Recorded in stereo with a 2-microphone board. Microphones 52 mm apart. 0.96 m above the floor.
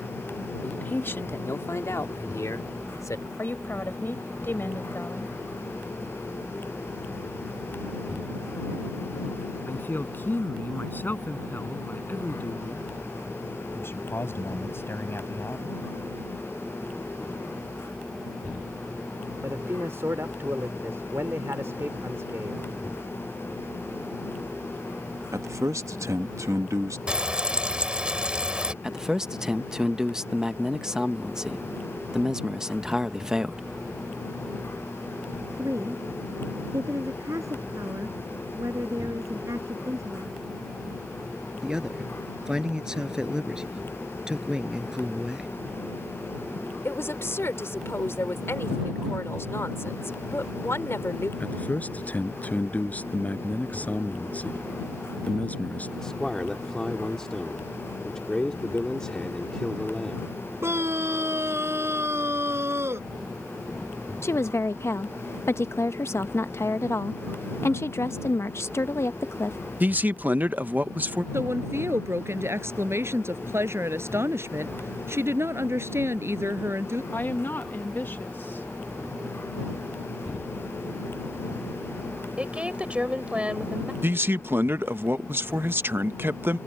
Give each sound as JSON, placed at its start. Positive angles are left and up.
{"t": 0.6, "sound": "a man speaking", "side_deg": 30}
{"t": 3.4, "sound": "a woman speaking", "side_deg": 45}
{"t": 9.7, "sound": "a man speaking", "side_deg": 40}
{"t": 13.8, "sound": "a man speaking", "side_deg": 50}
{"t": 19.4, "sound": "a man speaking", "side_deg": -55}
{"t": 25.3, "sound": "a man speaking", "side_deg": -75}
{"t": 27.1, "sound": "frying", "side_deg": -20}
{"t": 28.8, "sound": "a man speaking", "side_deg": -15}
{"t": 35.6, "sound": "a woman speaking", "side_deg": -90}
{"t": 41.6, "sound": "a man speaking", "side_deg": -10}
{"t": 46.9, "sound": "a woman speaking", "side_deg": 55}
{"t": 51.4, "sound": "a man speaking", "side_deg": 30}
{"t": 56.0, "sound": "a man speaking", "side_deg": 15}
{"t": 60.6, "sound": "a scream", "side_deg": -55}
{"t": 64.2, "sound": "a woman speaking", "side_deg": 55}
{"t": 69.8, "sound": "a man speaking", "side_deg": -35}
{"t": 71.3, "sound": "a woman speaking", "side_deg": -55}
{"t": 77.1, "sound": "a woman speaking", "side_deg": 45}
{"t": 82.4, "sound": "a woman speaking", "side_deg": -20}
{"t": 84.0, "sound": "a man speaking", "side_deg": -45}